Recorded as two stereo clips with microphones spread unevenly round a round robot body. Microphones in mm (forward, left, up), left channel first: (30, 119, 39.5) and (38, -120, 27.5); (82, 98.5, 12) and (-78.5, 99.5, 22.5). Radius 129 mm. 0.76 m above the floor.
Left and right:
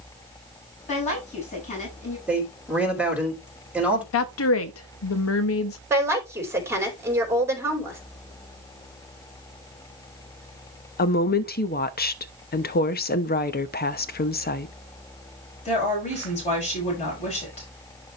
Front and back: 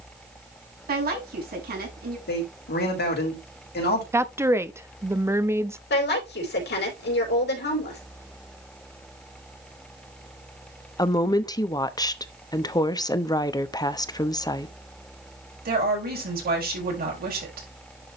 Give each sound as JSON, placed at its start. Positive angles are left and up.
{"t": 0.9, "sound": "a woman speaking", "azimuth_deg": 155, "distance_m": 5.0}
{"t": 2.3, "sound": "a man speaking", "azimuth_deg": -5, "distance_m": 4.0}
{"t": 4.1, "sound": "a woman speaking", "azimuth_deg": 105, "distance_m": 0.8}
{"t": 5.9, "sound": "a woman speaking", "azimuth_deg": -10, "distance_m": 4.0}
{"t": 11.0, "sound": "a woman speaking", "azimuth_deg": 55, "distance_m": 0.8}
{"t": 15.7, "sound": "a woman speaking", "azimuth_deg": 160, "distance_m": 5.0}